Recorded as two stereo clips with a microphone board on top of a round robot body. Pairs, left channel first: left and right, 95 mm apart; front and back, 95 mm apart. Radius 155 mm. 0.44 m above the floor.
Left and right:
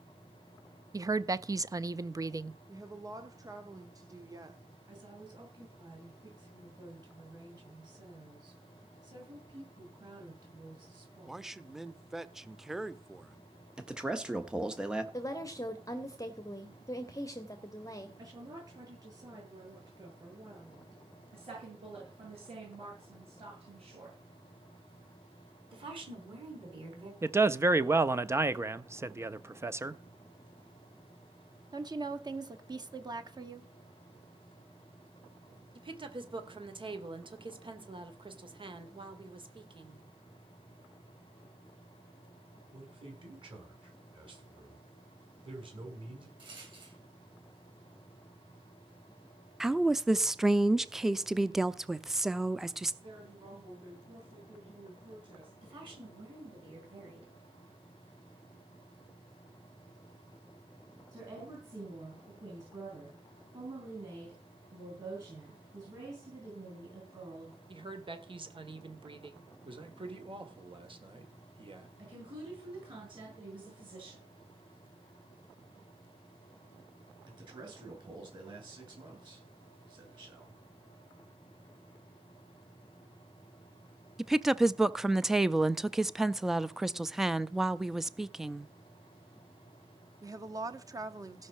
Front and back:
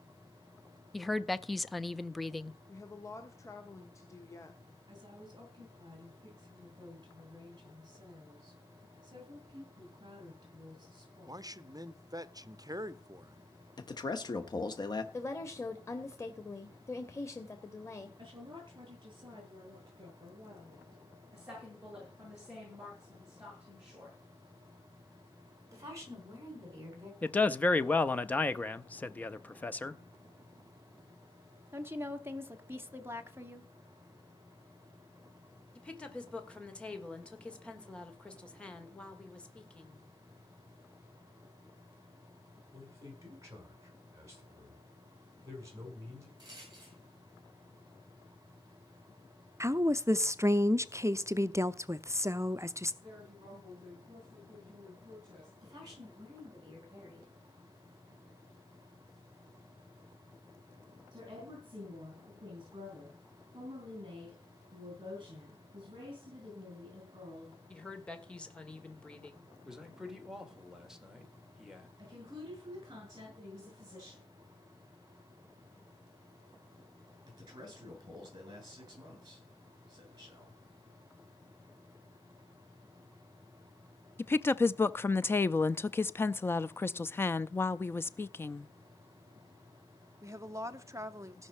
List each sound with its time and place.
0.9 s a woman speaking: 90° right, 0.8 m
2.7 s a woman speaking: 50° right, 1.6 m
4.9 s a woman speaking: 135° right, 6 m
11.3 s a man speaking: 175° right, 0.9 m
13.8 s a man speaking: 10° right, 1.3 m
15.1 s a woman speaking: 50° left, 1.8 m
18.2 s a woman speaking: 140° right, 8.5 m
21.3 s a woman speaking: 110° right, 7.5 m
25.7 s a woman speaking: 120° right, 5 m
27.2 s a man speaking: 60° right, 1.0 m
31.7 s a woman speaking: 120° right, 1.6 m
35.8 s a woman speaking: 75° right, 2.5 m
42.7 s a man speaking: 120° right, 6 m
46.4 s a rattle: 130° right, 7 m
49.6 s a woman speaking: 175° right, 0.8 m
53.0 s a woman speaking: 135° right, 6.5 m
55.6 s a woman speaking: 130° right, 8 m
61.1 s a woman speaking: 135° right, 5.5 m
67.7 s a woman speaking: 75° right, 2 m
69.7 s a man speaking: 95° right, 2.5 m
72.0 s a woman speaking: 130° right, 7 m
77.3 s a man speaking: 130° right, 7.5 m
84.2 s a woman speaking: 10° right, 0.8 m
90.2 s a woman speaking: 130° right, 1.2 m